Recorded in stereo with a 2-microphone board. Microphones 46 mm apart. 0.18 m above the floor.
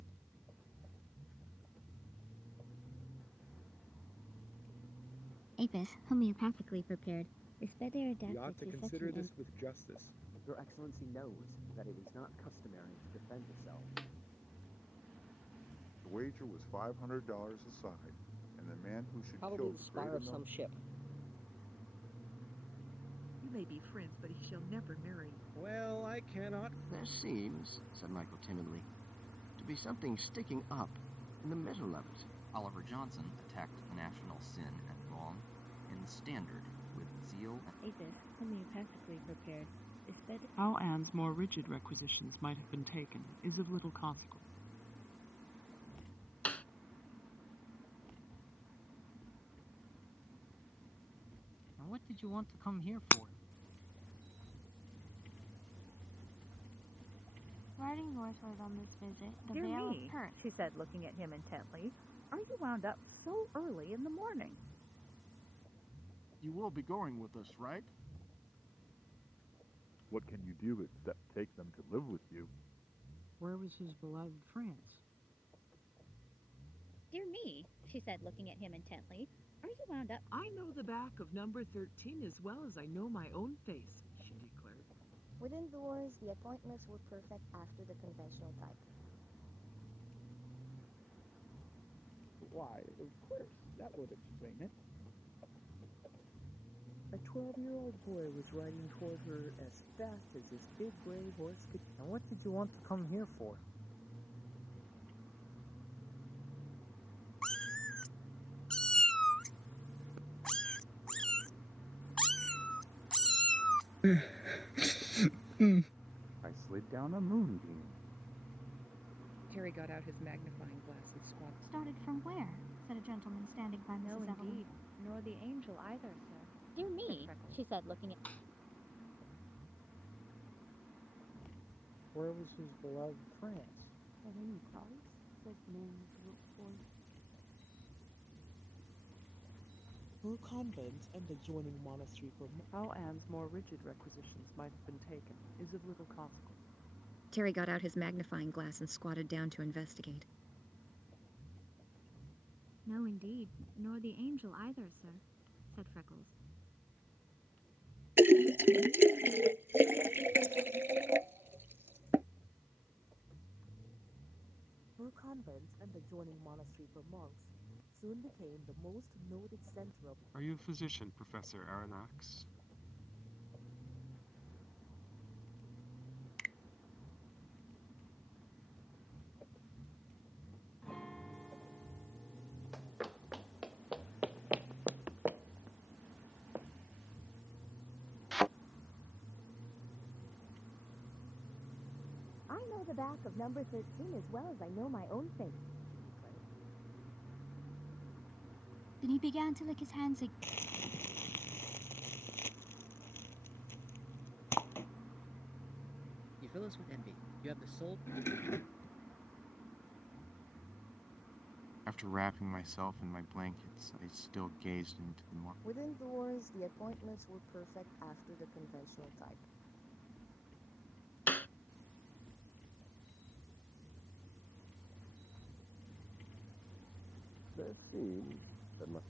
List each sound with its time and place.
5.6 s a woman speaking: 15° right (ahead or behind); by 9.3 s 40° left (ahead or behind)
8.3 s a man speaking: 60° left (ahead or behind)
10.5 s a man speaking: 55° left (ahead or behind)
14.0 s a snare drum: 5° left (ahead or behind)
16.0 s a man speaking: 25° left (ahead or behind)
19.4 s a man speaking: 45° right (ahead or behind)
23.4 s a woman speaking: 45° right (ahead or behind)
25.6 s a man speaking: 15° right (ahead or behind)
26.9 s a man speaking: 25° right (ahead or behind)
32.5 s a man speaking: 5° left (ahead or behind)
37.8 s a woman speaking: 35° left (ahead or behind)
40.6 s a woman speaking: 35° left (ahead or behind)
46.5 s a snare drum: 35° left (ahead or behind)
51.8 s a man speaking: 20° left (ahead or behind)
53.1 s breaking glass: 50° left (ahead or behind)
57.8 s a woman speaking: 30° left (ahead or behind)
59.5 s a woman speaking: 50° right (ahead or behind)
66.4 s a man speaking: 5° left (ahead or behind)
70.1 s a man speaking: 55° left (ahead or behind)
73.4 s a man speaking: 45° right (ahead or behind)
77.1 s a woman speaking: 35° left (ahead or behind)
80.3 s a woman speaking: 50° left (ahead or behind)
85.4 s a woman speaking: 55° right (ahead or behind)
92.4 s a man speaking: 35° left (ahead or behind)
97.1 s a woman speaking: 65° left (ahead or behind)
102.0 s a man speaking: 75° left (ahead or behind)
107.4 s a cat meowing: 20° left (ahead or behind)
114.0 s crying: 15° right (ahead or behind)
116.4 s a man speaking: 80° right
119.5 s a woman speaking: 35° right (ahead or behind)
121.6 s a woman speaking: 30° right (ahead or behind)
124.0 s a woman speaking: 25° right (ahead or behind)
126.8 s a woman speaking: 40° right (ahead or behind)
128.2 s a snare drum: 35° left (ahead or behind)
132.1 s a man speaking: 55° left (ahead or behind)
134.2 s a woman speaking: 55° right (ahead or behind)
140.2 s a woman speaking: centre (ahead or behind)
142.7 s a woman speaking: 40° left (ahead or behind)
147.3 s a woman speaking: 5° right (ahead or behind)
152.9 s a woman speaking: 45° right (ahead or behind)
158.2 s a splash: 55° right (ahead or behind)
165.0 s a woman speaking: 85° right
170.3 s a man speaking: 10° left (ahead or behind)
176.4 s a finger snap: 20° left (ahead or behind)
180.8 s a guitar: 15° left (ahead or behind)
182.7 s running footsteps: 10° right (ahead or behind); by 186.7 s 45° right (ahead or behind)
188.3 s a thud: 10° left (ahead or behind)
192.5 s a woman speaking: 60° left (ahead or behind)
199.0 s a woman speaking: 5° right (ahead or behind)
200.4 s crumpling: 60° left (ahead or behind)
206.4 s a man speaking: 20° right (ahead or behind)
208.1 s a drawer: 70° left (ahead or behind)
211.9 s a man speaking: 20° right (ahead or behind)
215.6 s a woman speaking: 65° left (ahead or behind)
221.3 s a snare drum: 45° left (ahead or behind)
227.6 s a man speaking: 50° left (ahead or behind)